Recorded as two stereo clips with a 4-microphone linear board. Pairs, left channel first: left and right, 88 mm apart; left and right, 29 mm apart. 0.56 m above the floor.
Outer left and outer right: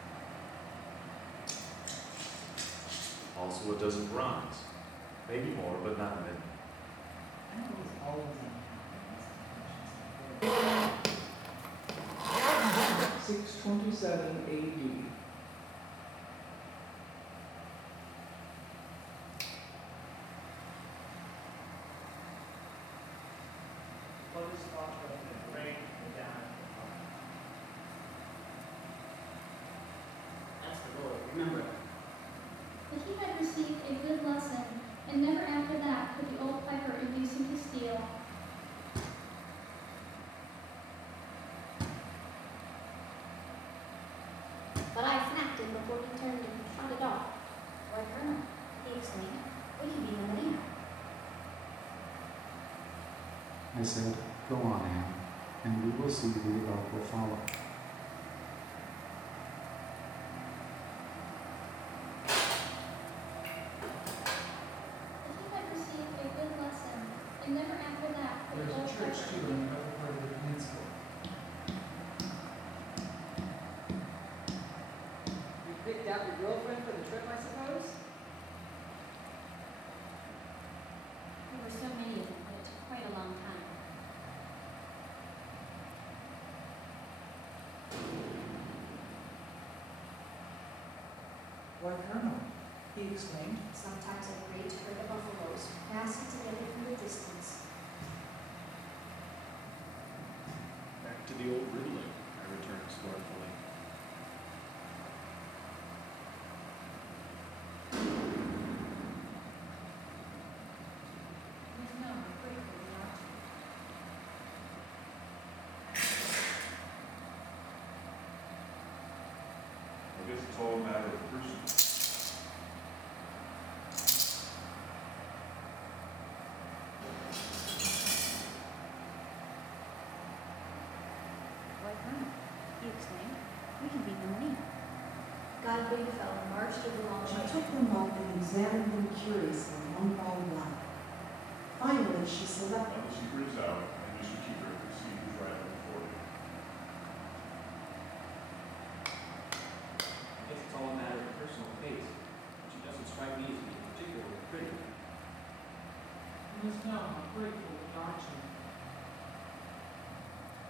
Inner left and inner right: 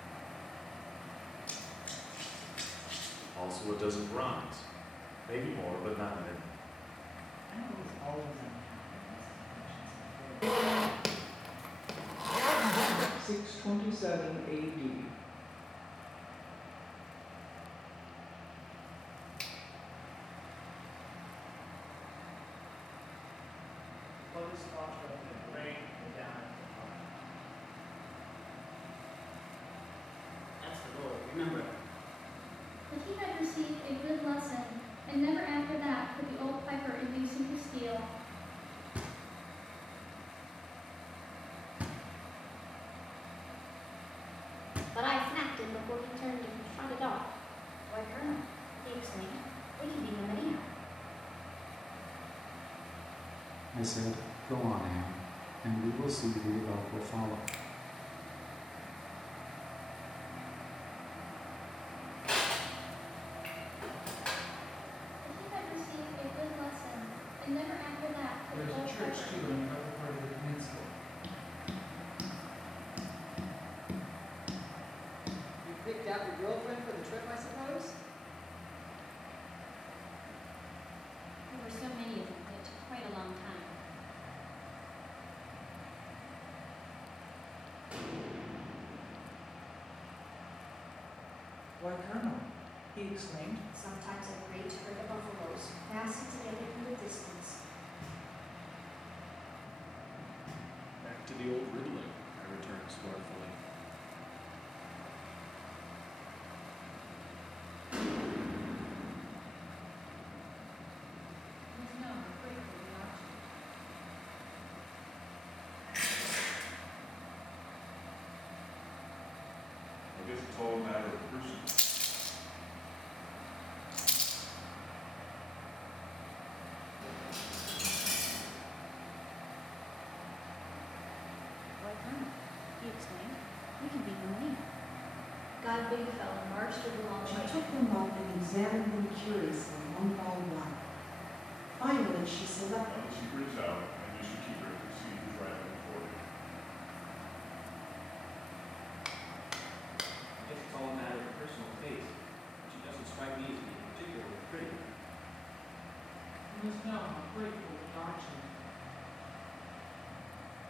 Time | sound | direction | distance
1.5 | running footsteps | 60° left (ahead or behind) | 1.1 m
3.4 | a man speaking | 5° left (ahead or behind) | 1.7 m
7.5 | a man speaking | 75° left (ahead or behind) | 3.5 m
10.4 | a zipper | centre (ahead or behind) | 0.6 m
13.2 | a woman speaking | 55° left (ahead or behind) | 1.1 m
19.4 | a finger snap | 35° left (ahead or behind) | 0.8 m
24.2 | a man speaking | 10° left (ahead or behind) | 3 m
30.6 | a man speaking | 60° left (ahead or behind) | 2 m
32.9 | a woman speaking | 70° right (ahead or behind) | 2 m
39.0 | knocking | 60° right (ahead or behind) | 0.7 m
45.0 | a woman speaking | 50° left (ahead or behind) | 1.2 m
47.9 | a woman speaking | 65° left (ahead or behind) | 2 m
53.7 | a man speaking | 15° right (ahead or behind) | 0.9 m
57.5 | a finger snap | 15° right (ahead or behind) | 0.5 m
62.2 | crushing | 40° left (ahead or behind) | 1.8 m
65.2 | a woman speaking | 70° right (ahead or behind) | 2 m
68.5 | a woman speaking | 60° left (ahead or behind) | 2 m
71.2 | tapping | 75° right (ahead or behind) | 0.7 m
75.7 | a woman speaking | 20° right (ahead or behind) | 1.2 m
81.5 | a woman speaking | 35° right (ahead or behind) | 1.1 m
87.9 | an explosion | 55° right (ahead or behind) | 1.5 m
91.8 | a woman speaking | 50° left (ahead or behind) | 1.4 m
93.7 | a woman speaking | 50° right (ahead or behind) | 2 m
98.0 | knocking | 40° left (ahead or behind) | 2.5 m
101.0 | a man speaking | 15° left (ahead or behind) | 0.9 m
107.9 | an explosion | 55° right (ahead or behind) | 2 m
111.7 | a woman speaking | 45° right (ahead or behind) | 2.5 m
115.9 | crushing | 20° left (ahead or behind) | 2.5 m
120.1 | a man speaking | 15° left (ahead or behind) | 3 m
121.7 | a rattle | 40° left (ahead or behind) | 0.6 m
127.0 | a dropped coin | 5° left (ahead or behind) | 2 m
131.8 | a woman speaking | 10° left (ahead or behind) | 0.7 m
135.6 | a woman speaking | 35° right (ahead or behind) | 1.9 m
137.2 | a woman speaking | 50° left (ahead or behind) | 4 m
142.9 | a man speaking | 60° left (ahead or behind) | 2.5 m
149.1 | a clap | 20° right (ahead or behind) | 0.8 m
150.4 | a man speaking | 30° left (ahead or behind) | 3.5 m
156.5 | a woman speaking | 80° left | 3.5 m